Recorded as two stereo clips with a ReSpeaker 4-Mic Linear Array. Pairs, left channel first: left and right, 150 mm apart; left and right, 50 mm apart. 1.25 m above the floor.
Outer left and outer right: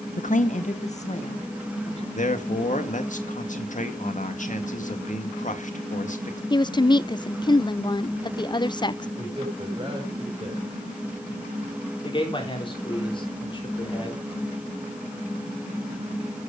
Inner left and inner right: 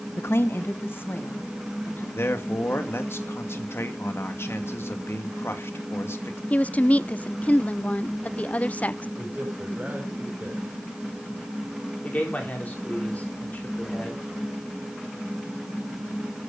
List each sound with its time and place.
0.2 s a woman speaking: 65° left (ahead or behind), 0.5 m; by 2.0 s 45° left (ahead or behind), 3 m
2.1 s a man speaking: 55° left (ahead or behind), 2 m
6.5 s a woman speaking: 30° left (ahead or behind), 0.5 m
9.2 s a man speaking: 35° right (ahead or behind), 6.5 m
12.0 s a man speaking: 35° left (ahead or behind), 4.5 m